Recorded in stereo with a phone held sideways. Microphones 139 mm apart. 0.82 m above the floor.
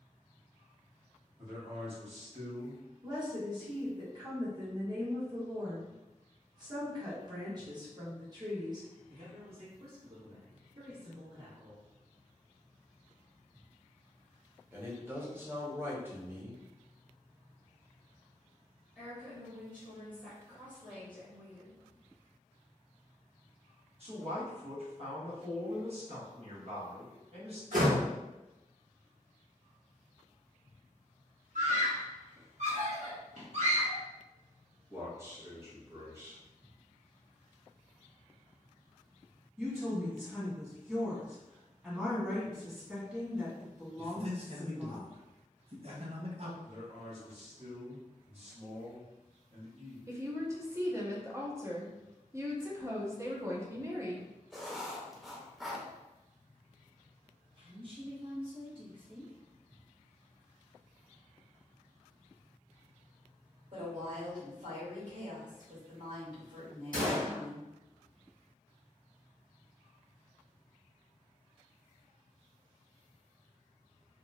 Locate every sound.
1.4 s a man speaking: 25° right (ahead or behind), 1.5 m; by 2.8 s 70° right (ahead or behind), 1.5 m
3.0 s a woman speaking: 30° right (ahead or behind), 1.3 m
9.1 s a man speaking: 40° right (ahead or behind), 1.4 m
14.7 s a man speaking: 15° right (ahead or behind), 1.0 m
18.9 s a woman speaking: 10° right (ahead or behind), 1.2 m
24.0 s a man speaking: 45° right (ahead or behind), 1.3 m
27.7 s a door slam: 70° right (ahead or behind), 1.5 m
31.6 s a scream: 65° right (ahead or behind), 0.8 m
34.9 s a man speaking: 20° right (ahead or behind), 0.9 m
39.6 s a woman speaking: 15° right (ahead or behind), 1.5 m
44.0 s a man speaking: 45° right (ahead or behind), 0.6 m
46.6 s a man speaking: 45° right (ahead or behind), 1.6 m
50.1 s a woman speaking: 20° right (ahead or behind), 0.7 m
54.5 s writing: centre (ahead or behind), 0.5 m
57.6 s a woman speaking: 35° right (ahead or behind), 1.1 m
63.7 s a woman speaking: 65° right (ahead or behind), 1.8 m
66.9 s a gunshot: 75° right (ahead or behind), 1.9 m